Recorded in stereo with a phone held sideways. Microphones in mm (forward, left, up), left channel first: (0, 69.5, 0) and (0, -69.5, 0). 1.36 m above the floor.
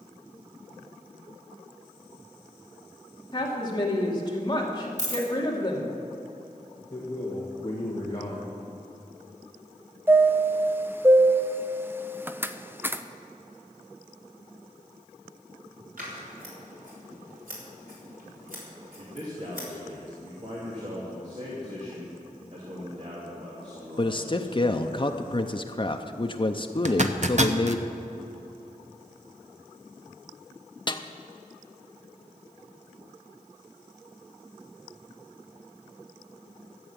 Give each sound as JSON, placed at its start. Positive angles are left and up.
{"t": 3.3, "sound": "a woman speaking", "side_deg": 30, "distance_m": 2.5}
{"t": 5.0, "sound": "a dropped coin", "side_deg": 55, "distance_m": 3.0}
{"t": 6.9, "sound": "a man speaking", "side_deg": 30, "distance_m": 1.8}
{"t": 10.1, "sound": "a chime", "side_deg": -15, "distance_m": 0.5}
{"t": 16.0, "sound": "scissors", "side_deg": -75, "distance_m": 4.0}
{"t": 19.0, "sound": "a man speaking", "side_deg": -50, "distance_m": 2.5}
{"t": 24.0, "sound": "a man speaking", "side_deg": 35, "distance_m": 0.6}
{"t": 26.9, "sound": "a zipper", "side_deg": -50, "distance_m": 0.7}
{"t": 30.9, "sound": "a snare drum", "side_deg": 35, "distance_m": 0.6}